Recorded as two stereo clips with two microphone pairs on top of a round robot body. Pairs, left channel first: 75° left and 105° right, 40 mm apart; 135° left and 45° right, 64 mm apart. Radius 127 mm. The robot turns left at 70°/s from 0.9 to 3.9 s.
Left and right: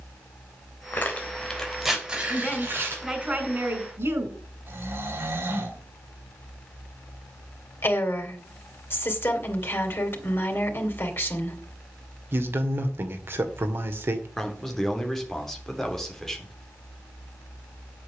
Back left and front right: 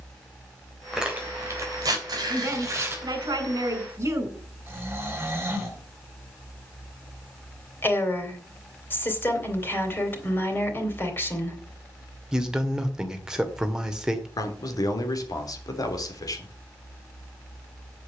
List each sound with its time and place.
0.9 s tearing paper: 45° left, 3.5 m; by 3.0 s 105° right, 3.5 m
2.3 s a woman speaking: 20° left, 3.5 m; by 4.4 s 90° right, 3.5 m
4.7 s snoring: 100° right, 4 m
7.8 s a woman speaking: 80° left, 2.5 m
12.3 s a man speaking: 125° right, 2 m
14.4 s a man speaking: 155° left, 3 m